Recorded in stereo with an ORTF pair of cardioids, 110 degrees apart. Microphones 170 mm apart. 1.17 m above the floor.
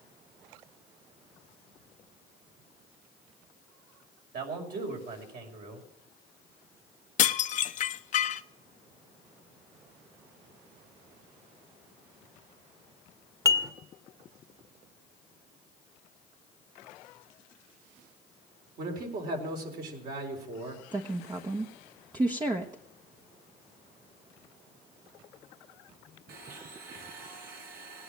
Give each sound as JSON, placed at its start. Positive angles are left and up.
{"t": 4.3, "sound": "a man speaking", "azimuth_deg": -65, "distance_m": 5.0}
{"t": 7.2, "sound": "dishes clattering", "azimuth_deg": 50, "distance_m": 0.9}
{"t": 13.4, "sound": "dishes clattering", "azimuth_deg": -20, "distance_m": 1.6}
{"t": 18.8, "sound": "a man speaking", "azimuth_deg": -60, "distance_m": 4.5}
{"t": 20.9, "sound": "a woman speaking", "azimuth_deg": -25, "distance_m": 1.1}
{"t": 26.3, "sound": "a blender", "azimuth_deg": -70, "distance_m": 3.5}